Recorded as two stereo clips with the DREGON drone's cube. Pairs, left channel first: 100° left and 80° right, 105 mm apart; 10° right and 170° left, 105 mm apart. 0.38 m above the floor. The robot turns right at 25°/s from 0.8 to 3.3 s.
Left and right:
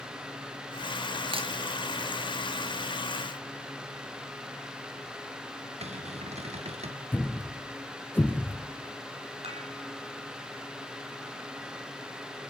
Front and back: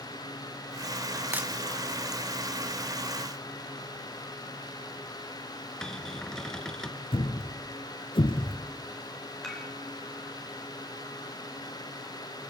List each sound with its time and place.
1.3 s breaking glass: 115° right, 2 m
5.8 s a cupboard door: 95° right, 2.5 m
7.1 s a thud: 25° left, 1.9 m
9.4 s dishes clattering: 100° right, 8 m